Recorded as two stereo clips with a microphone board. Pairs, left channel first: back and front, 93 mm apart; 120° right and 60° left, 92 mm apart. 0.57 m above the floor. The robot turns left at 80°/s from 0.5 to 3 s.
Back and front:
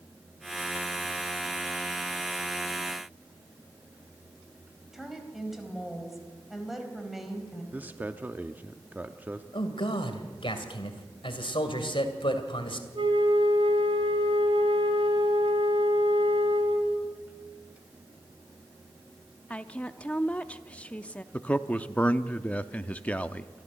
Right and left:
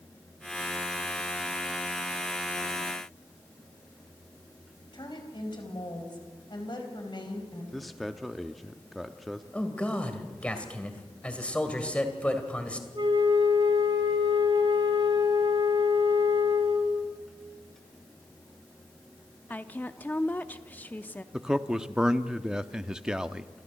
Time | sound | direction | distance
4.9 | a woman speaking | 85° right | 3.5 m
7.7 | a man speaking | 30° right | 0.6 m
9.5 | a man speaking | 165° left | 2.5 m
12.9 | a flute | 20° left | 2.5 m
19.5 | a woman speaking | 140° right | 0.6 m
21.3 | a man speaking | 130° left | 0.6 m